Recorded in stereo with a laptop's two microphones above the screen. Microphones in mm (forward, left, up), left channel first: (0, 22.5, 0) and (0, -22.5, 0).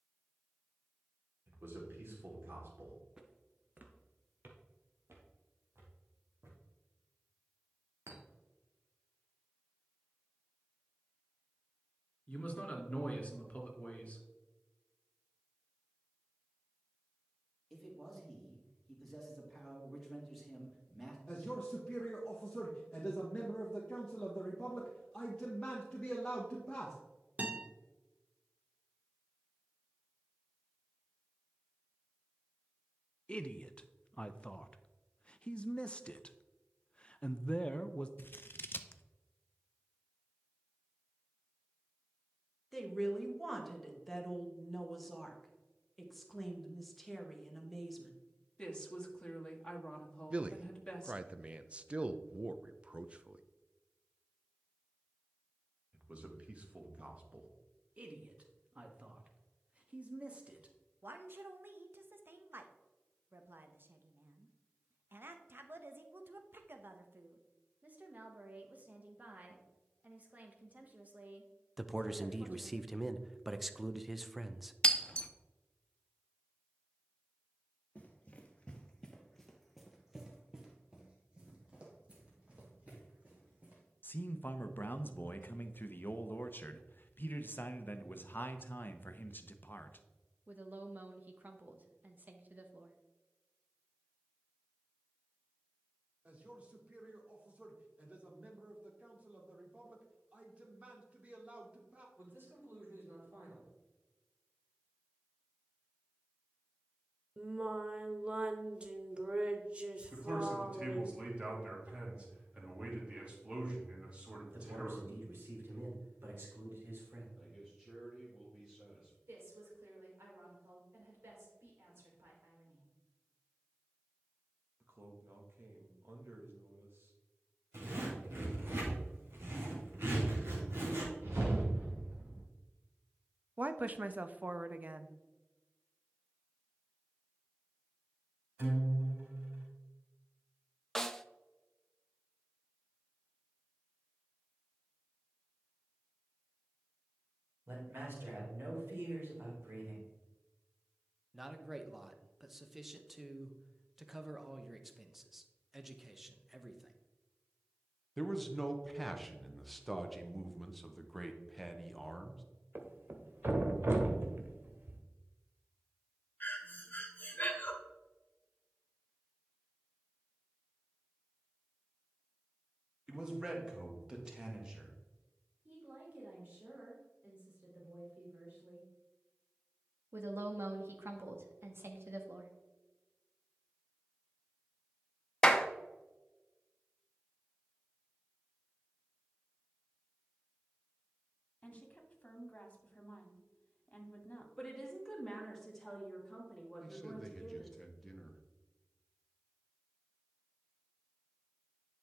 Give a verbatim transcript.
was a peaceful gospel. You must not annoy us in the public ways. If it was he, he possesses a power which renders him master. As your superior officer and as a member of the Council of the Republic, I demand to be allowed to pass. Idiot, I thought. He's missed it. And there was... They really wanted it, that old Noah's Ark, exclaimed Miss Terry in amazement. This was clearly ironical. Billy, at best. Cried the man, still more reproachfully. It was a peaceful gospel. Idiot, I thought. He's missed it. One should only eat to sustain life, replied the Shaggy Man. And that tablet is equal to a peck of other food. Mister Malbury was standing by and exclaimed contemptuously, The porters indeed received him in, but excluded his friends. Seeing Farmer Brown's boy coming through the old orchard, Peter decided that it was high time for him to depart. With a low moan, he crumpled and sank to the floor. As your superior officer and as a member of the Council of the Republic, I demand to be allowed to pass. But this conclusion is not final. My London Bridge is falling. The clerks at the tables laid down their pens and awaited the explosion in a sort of the terror. The porters indeed received him in, but excluded his friend. And his charity will be satisfied. This was clearly ironical and had best be answered by irony. The cloak now came under his notice. Why push myself forward again? Let Master have no fears about breathing. Not a great lot, but sufficient to to cover all your expenses, education, everything. There was no passion in the stodgy movements of the great Paddy arms. It was Redcoat, the tanager. He'd like it, I'm sure, insisted the boy feverishly. With a low moan, he crumpled and sank to the floor. And she kept firm grasp of her mind, and would know. But it isn't good manners to tell your company what you're going to do. They said they had just had dinner.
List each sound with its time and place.
1.5 s a man speaking: 65° right (ahead or behind), 3.5 m
3.2 s footsteps: 10° right (ahead or behind), 1.0 m; by 6.6 s 75° right (ahead or behind), 3.5 m
8.1 s a clink: 80° right, 2 m
12.3 s a man speaking: 35° left (ahead or behind), 3 m
17.7 s a man speaking: centre (ahead or behind), 2 m
21.3 s a man speaking: 15° left (ahead or behind), 1.5 m
27.4 s a guitar: 35° right (ahead or behind), 1.9 m
33.3 s a man speaking: 25° left (ahead or behind), 0.5 m
38.2 s scissors: 50° left (ahead or behind), 0.6 m
42.7 s a woman speaking: centre (ahead or behind), 1.2 m
48.6 s a woman speaking: 20° left (ahead or behind), 2 m
50.3 s a man speaking: 30° right (ahead or behind), 0.5 m
55.9 s a man speaking: 30° right (ahead or behind), 1.6 m
58.0 s a man speaking: 30° right (ahead or behind), 1.1 m
61.0 s a woman speaking: 55° right (ahead or behind), 0.9 m
67.8 s a woman speaking: 40° right (ahead or behind), 1.2 m
71.8 s a man speaking: 5° right (ahead or behind), 0.7 m
74.8 s breaking glass: 25° left (ahead or behind), 0.8 m
78.0 s running footsteps: 40° left (ahead or behind), 1.3 m; by 83.8 s 35° right (ahead or behind), 3 m
84.0 s a man speaking: 45° left (ahead or behind), 0.6 m
90.5 s a woman speaking: 45° right (ahead or behind), 0.8 m
96.2 s a man speaking: 30° right (ahead or behind), 2.5 m
102.2 s a man speaking: 65° right (ahead or behind), 4 m
107.4 s singing: 25° right (ahead or behind), 0.8 m
110.1 s a man speaking: 30° right (ahead or behind), 2 m
114.5 s a man speaking: 70° right (ahead or behind), 3 m
117.4 s a man speaking: 15° right (ahead or behind), 1.9 m
119.3 s a woman speaking: 85° right, 3.5 m
124.8 s a man speaking: 65° right (ahead or behind), 1.7 m
127.7 s a zipper: 70° right (ahead or behind), 3 m
131.2 s a whoosh: 85° right, 2.5 m
133.6 s a woman speaking: 40° right (ahead or behind), 0.7 m
138.6 s a guitar: 65° right (ahead or behind), 4.5 m
140.9 s a snare drum: 10° left (ahead or behind), 0.5 m
147.7 s a man speaking: 65° right (ahead or behind), 3.5 m
151.3 s a man speaking: 10° right (ahead or behind), 0.7 m
158.2 s a man speaking: centre (ahead or behind), 0.8 m
162.8 s a thud: 50° right (ahead or behind), 1.3 m
166.4 s breathing: 45° left (ahead or behind), 1.2 m
173.1 s a man speaking: 20° right (ahead or behind), 1.7 m
175.7 s a woman speaking: 35° right (ahead or behind), 3 m
180.1 s a woman speaking: 65° right (ahead or behind), 1.5 m
185.4 s a clap: 20° left (ahead or behind), 0.9 m
191.6 s a woman speaking: 35° left (ahead or behind), 2.5 m
194.6 s a woman speaking: 5° left (ahead or behind), 1.9 m
196.8 s a man speaking: 5° left (ahead or behind), 1.3 m